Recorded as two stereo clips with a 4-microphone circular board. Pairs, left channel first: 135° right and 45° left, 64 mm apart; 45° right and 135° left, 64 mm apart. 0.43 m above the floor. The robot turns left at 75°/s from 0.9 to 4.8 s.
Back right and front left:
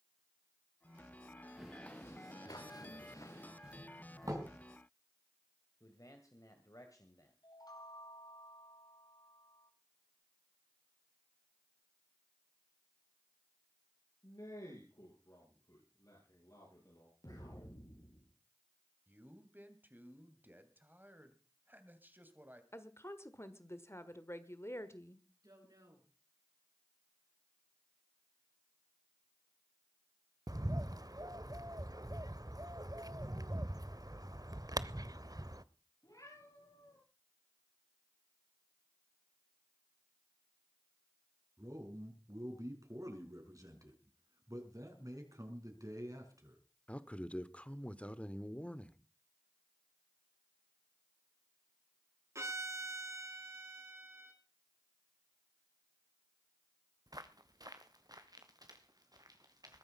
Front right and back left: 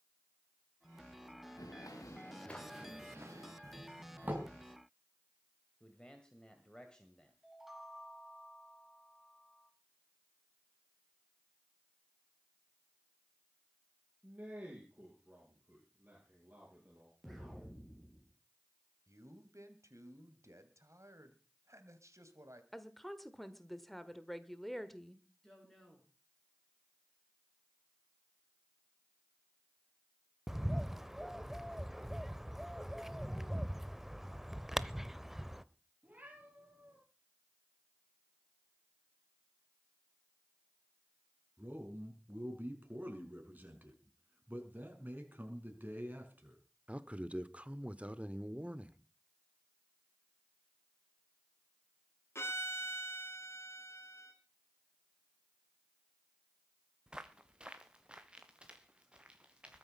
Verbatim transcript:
To advance in that direction, then. Nay, quoth Roundfoot, laughing louder than all. You've been too dead tired, and that's just what I... As a consequence of this habit of regularity... Don't know. Rome will be poorly represented, but that may come the day after. How could it have come without any warning?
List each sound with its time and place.
1.6 s footsteps: 35° right, 3 m; by 3.5 s 155° left, 3.5 m
3.6 s a doorbell: 125° left, 4.5 m; by 4.5 s 60° left, 4.5 m
5.8 s a man speaking: 120° right, 2 m
7.4 s a chime: 140° right, 3 m
14.2 s a man speaking: 160° right, 7.5 m
17.2 s an explosion: 135° right, 7.5 m
19.1 s a man speaking: 105° left, 2.5 m
22.7 s a woman speaking: 130° right, 1.3 m
25.4 s a woman speaking: 40° left, 7 m
30.5 s a bird: 50° left, 0.7 m
36.0 s a cat meowing: 155° right, 6.5 m
41.6 s a man speaking: 75° left, 4.5 m
46.9 s a man speaking: 175° left, 1.0 m
52.4 s a violin: 5° left, 3 m
57.1 s footsteps: 60° left, 1.4 m